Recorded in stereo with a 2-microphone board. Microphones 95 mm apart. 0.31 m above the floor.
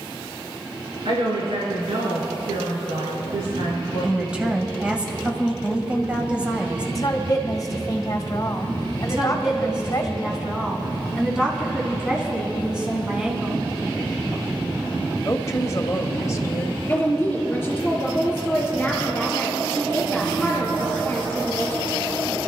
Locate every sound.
1.1 s a woman speaking: 70° right (ahead or behind), 4 m
4.0 s a woman speaking: 10° right (ahead or behind), 1.8 m
7.0 s a woman speaking: 40° left (ahead or behind), 1.4 m
9.1 s a woman speaking: 10° right (ahead or behind), 3 m
15.2 s a woman speaking: 35° left (ahead or behind), 1.0 m
16.9 s a woman speaking: 20° left (ahead or behind), 5.5 m